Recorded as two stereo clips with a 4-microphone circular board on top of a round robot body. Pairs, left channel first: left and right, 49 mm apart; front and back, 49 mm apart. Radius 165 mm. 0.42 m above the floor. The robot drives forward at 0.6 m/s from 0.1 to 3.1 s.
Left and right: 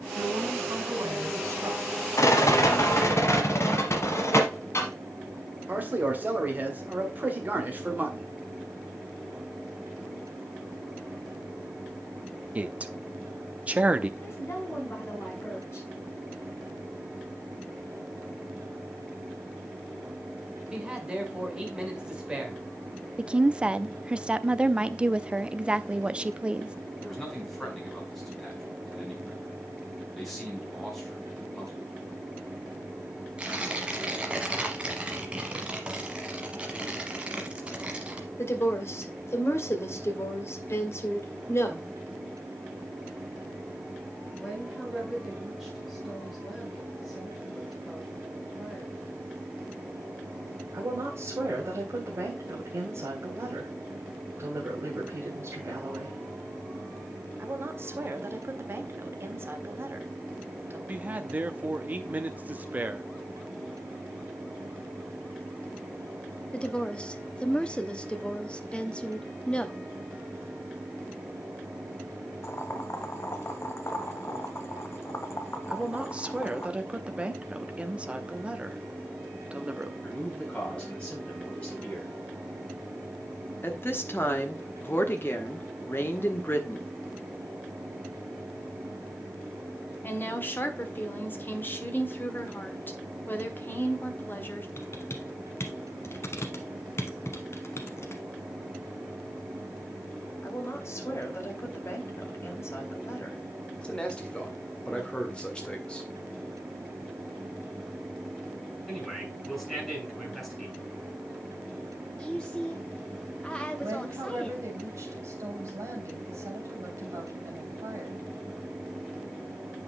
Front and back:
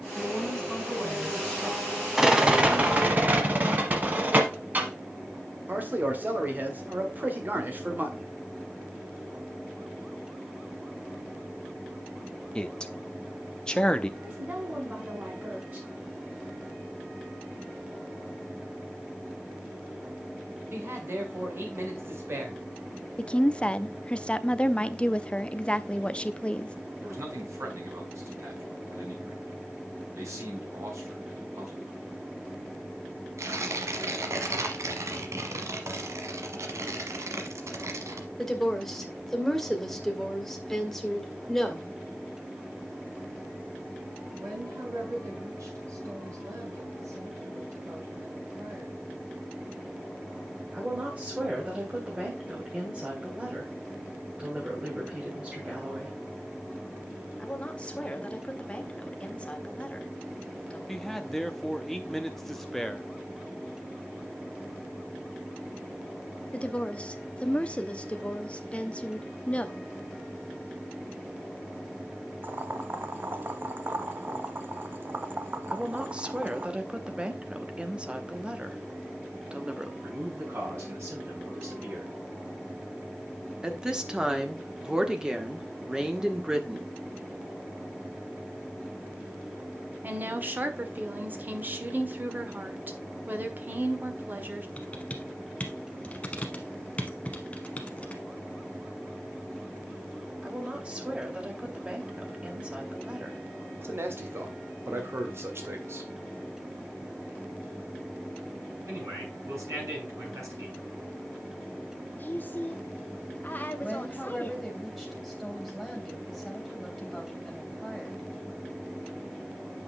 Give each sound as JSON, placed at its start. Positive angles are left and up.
{"t": 0.1, "sound": "a woman speaking", "azimuth_deg": -75, "distance_m": 4.0}
{"t": 2.2, "sound": "a rattle", "azimuth_deg": 100, "distance_m": 1.1}
{"t": 5.7, "sound": "a man speaking", "azimuth_deg": -135, "distance_m": 2.0}
{"t": 12.6, "sound": "a man speaking", "azimuth_deg": -60, "distance_m": 0.8}
{"t": 14.2, "sound": "a woman speaking", "azimuth_deg": 140, "distance_m": 4.0}
{"t": 20.7, "sound": "a man speaking", "azimuth_deg": -155, "distance_m": 3.0}
{"t": 23.2, "sound": "a woman speaking", "azimuth_deg": -45, "distance_m": 0.8}
{"t": 27.0, "sound": "a man speaking", "azimuth_deg": 175, "distance_m": 4.5}
{"t": 33.4, "sound": "tearing paper", "azimuth_deg": -155, "distance_m": 1.0}
{"t": 38.4, "sound": "a woman speaking", "azimuth_deg": 80, "distance_m": 2.0}
{"t": 44.4, "sound": "a woman speaking", "azimuth_deg": -175, "distance_m": 6.0}
{"t": 50.7, "sound": "a woman speaking", "azimuth_deg": -115, "distance_m": 2.5}
{"t": 57.4, "sound": "a woman speaking", "azimuth_deg": -65, "distance_m": 1.8}
{"t": 60.9, "sound": "a man speaking", "azimuth_deg": -80, "distance_m": 0.9}
{"t": 66.5, "sound": "a woman speaking", "azimuth_deg": 40, "distance_m": 1.2}
{"t": 72.4, "sound": "boiling", "azimuth_deg": 130, "distance_m": 0.6}
{"t": 75.7, "sound": "a woman speaking", "azimuth_deg": -130, "distance_m": 1.3}
{"t": 80.0, "sound": "a man speaking", "azimuth_deg": 155, "distance_m": 4.5}
{"t": 83.6, "sound": "a woman speaking", "azimuth_deg": 110, "distance_m": 1.7}
{"t": 90.0, "sound": "a woman speaking", "azimuth_deg": 135, "distance_m": 1.7}
{"t": 94.8, "sound": "typing on a keyboard", "azimuth_deg": 60, "distance_m": 0.7}
{"t": 100.4, "sound": "a woman speaking", "azimuth_deg": 120, "distance_m": 2.5}
{"t": 103.8, "sound": "a man speaking", "azimuth_deg": 160, "distance_m": 2.0}
{"t": 108.9, "sound": "a man speaking", "azimuth_deg": 180, "distance_m": 6.5}
{"t": 112.2, "sound": "a woman speaking", "azimuth_deg": 25, "distance_m": 1.6}
{"t": 113.8, "sound": "a woman speaking", "azimuth_deg": -95, "distance_m": 3.5}